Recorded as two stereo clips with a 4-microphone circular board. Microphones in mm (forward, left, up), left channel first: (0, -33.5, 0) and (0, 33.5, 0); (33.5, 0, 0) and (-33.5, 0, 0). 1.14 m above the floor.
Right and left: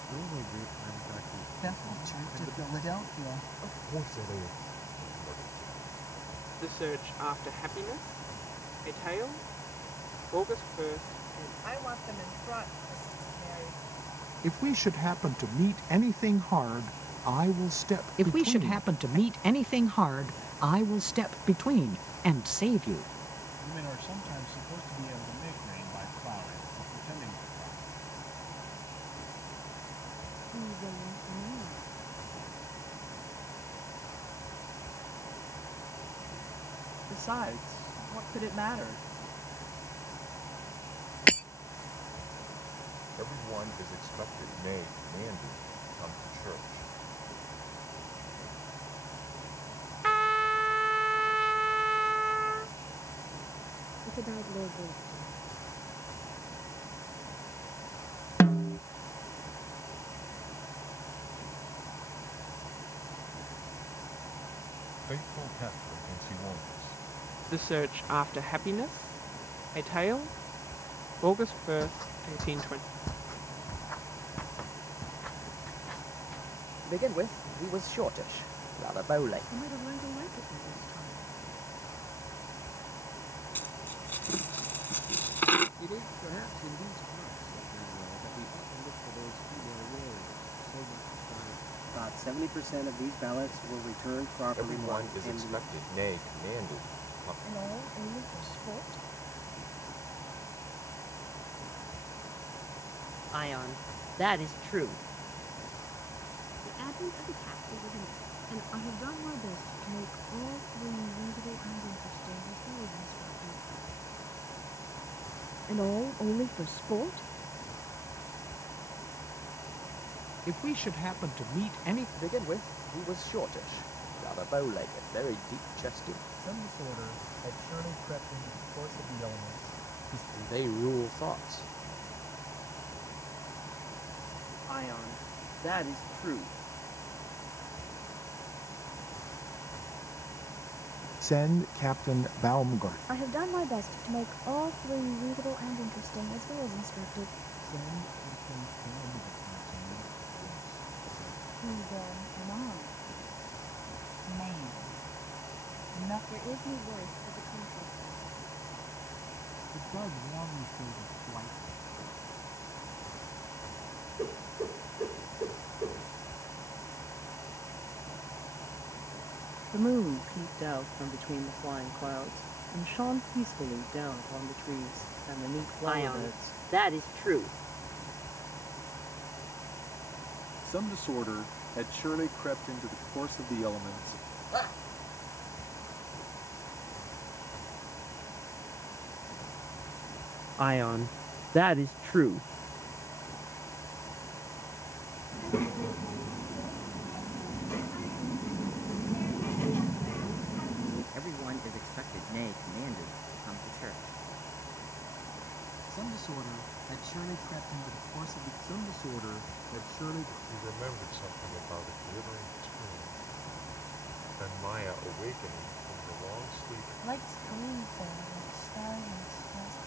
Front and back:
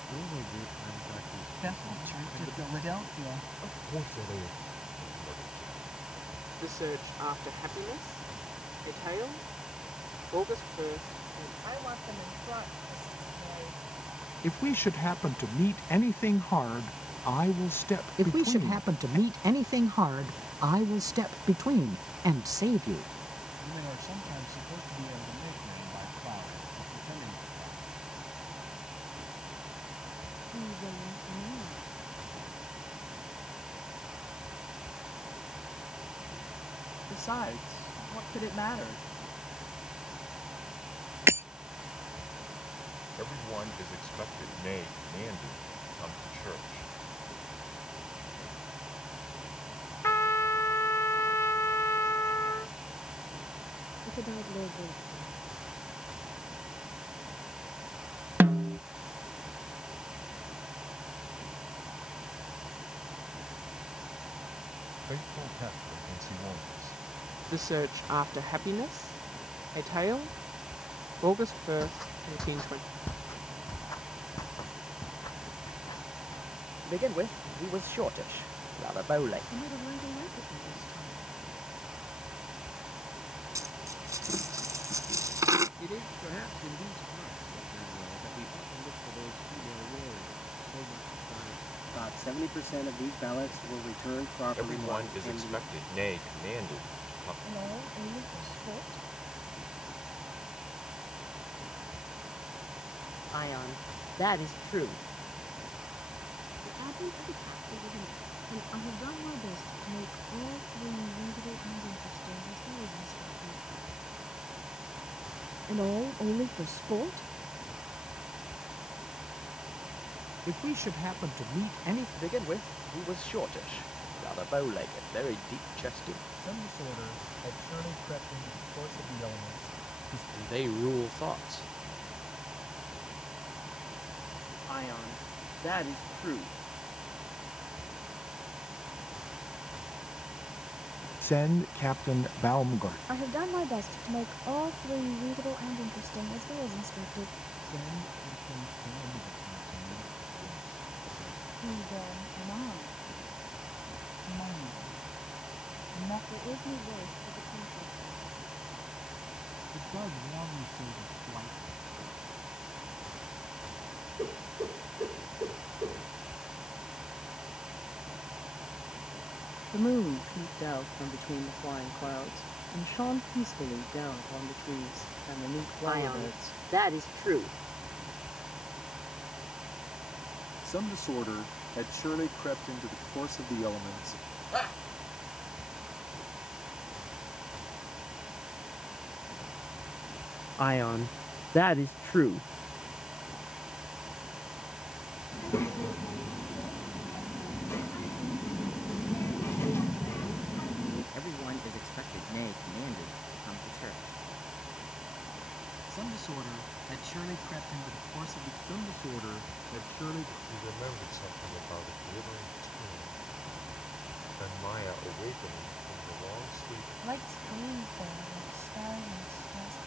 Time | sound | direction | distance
0.1 | a man speaking | 40° left | ?
1.6 | a woman speaking | 120° right | ?
3.6 | a man speaking | 55° right | ?
6.6 | a woman speaking | 155° left | ?
11.6 | a woman speaking | 175° left | ?
14.4 | a woman speaking | 55° left | ?
18.2 | a woman speaking | 170° left | ?
23.6 | a man speaking | 150° left | ?
30.5 | a woman speaking | 40° left | ?
37.1 | a woman speaking | 40° left | ?
41.3 | breaking glass | 155° right | ?
43.2 | a man speaking | 75° left | ?
50.0 | a trumpet | 15° left | ?
54.1 | a woman speaking | 5° right | ?
58.4 | a snare drum | 125° right | ?
65.1 | a man speaking | 150° right | ?
67.5 | a woman speaking | 155° left | ?
71.8 | footsteps | 100° right | ?
76.9 | a man speaking | 130° left | ?
79.5 | a woman speaking | 30° left | ?
83.5 | a dropped coin | 150° right | ?
85.8 | a man speaking | 70° right | ?
91.9 | a man speaking | 45° left | ?
94.6 | a man speaking | 100° left | ?
97.4 | a woman speaking | straight behind | ?
103.3 | a man speaking | 5° left | ?
106.7 | a woman speaking | 165° right | ?
108.7 | a woman speaking | 25° right | ?
115.7 | a woman speaking | 145° right | ?
120.5 | a woman speaking | 150° right | ?
122.2 | a man speaking | 70° right | ?
126.4 | a man speaking | 45° left | ?
130.3 | a man speaking | 90° right | ?
134.7 | a man speaking | 50° right | ?
141.2 | a man speaking | 55° right | ?
143.1 | a woman speaking | 135° left | ?
147.6 | a man speaking | 70° right | ?
151.6 | a woman speaking | 60° right | ?
154.3 | a woman speaking | straight ahead | ?
156.3 | a woman speaking | straight ahead | ?
159.7 | a man speaking | 145° right | ?
164.2 | a whoosh | 140° left | ?
169.7 | a woman speaking | 35° left | ?
175.8 | a man speaking | 150° left | ?
180.7 | a man speaking | 35° right | ?
184.5 | a shout | 80° right | ?
190.6 | a man speaking | 40° left | ?
195.3 | a child speaking | 45° right | ?
201.1 | a man speaking | 40° left | ?
205.9 | a man speaking | 90° right | ?
208.6 | a man speaking | 60° right | ?
210.5 | a man speaking | 25° left | ?
217.0 | a woman speaking | 135° right | ?